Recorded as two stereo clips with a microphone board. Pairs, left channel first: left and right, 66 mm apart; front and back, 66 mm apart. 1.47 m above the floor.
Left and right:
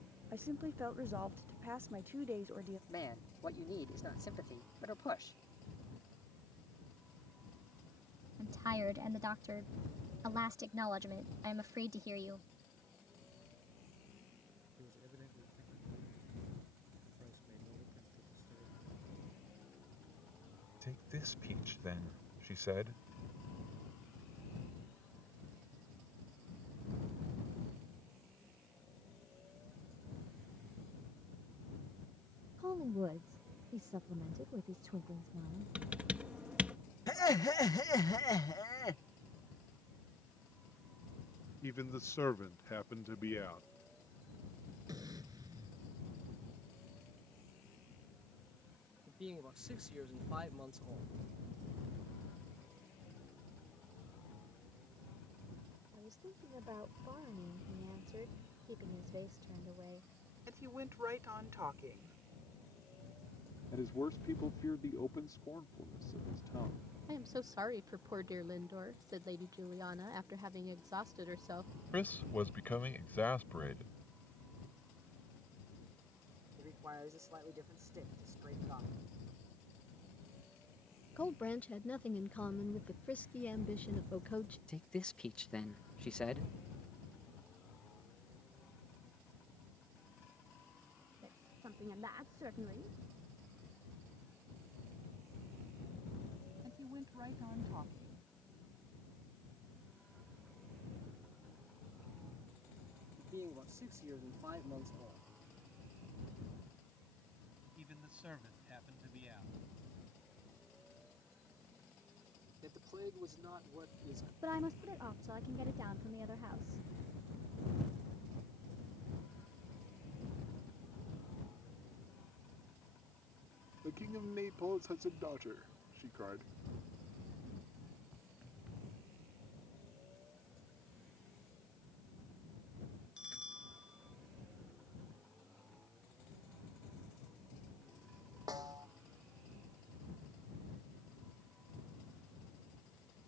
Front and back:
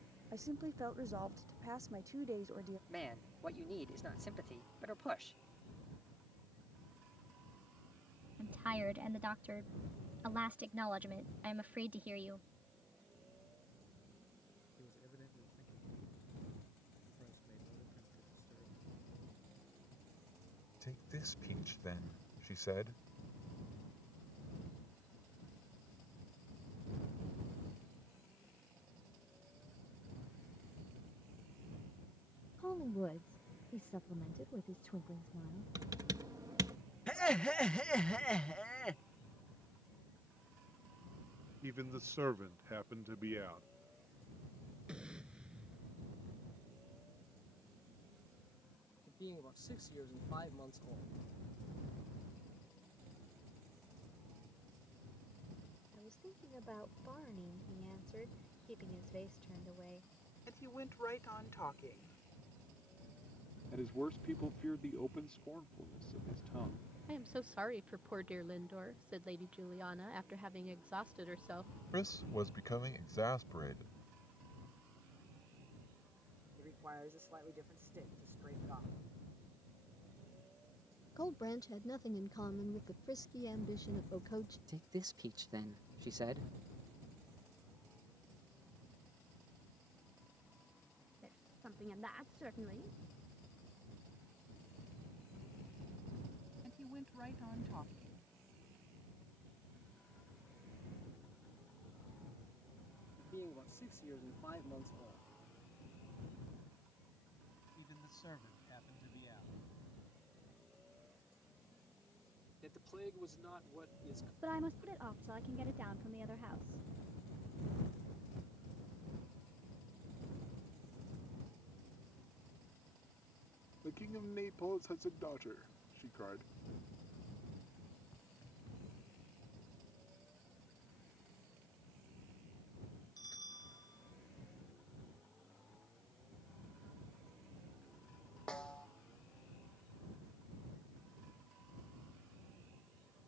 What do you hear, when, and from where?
0.3 s a woman speaking: 140° right
2.9 s a man speaking: 85° left
8.4 s a woman speaking: 115° right
14.8 s a man speaking: 50° right
20.8 s a man speaking: 40° right
32.6 s a woman speaking: 65° right
35.8 s typing on a keyboard: 160° right
37.1 s laughter: 75° left
41.6 s a man speaking: 135° left
44.9 s an explosion: 105° right
49.1 s a man speaking: 10° right
55.9 s a woman speaking: 80° right
60.5 s a woman speaking: 45° right
63.7 s a man speaking: 75° left
67.1 s a woman speaking: 110° right
71.9 s a man speaking: 30° left
76.6 s a man speaking: 125° right
81.2 s a woman speaking: 25° left
84.7 s a man speaking: 165° left
91.2 s a woman speaking: 100° right
96.6 s a woman speaking: 90° right
103.2 s a man speaking: 50° right
107.8 s a man speaking: 15° right
112.6 s a man speaking: 85° right
114.4 s a woman speaking: 115° right
123.8 s a man speaking: 45° right
128.1 s footsteps: 5° right
133.2 s a bell: 10° right
138.5 s a snare drum: 75° right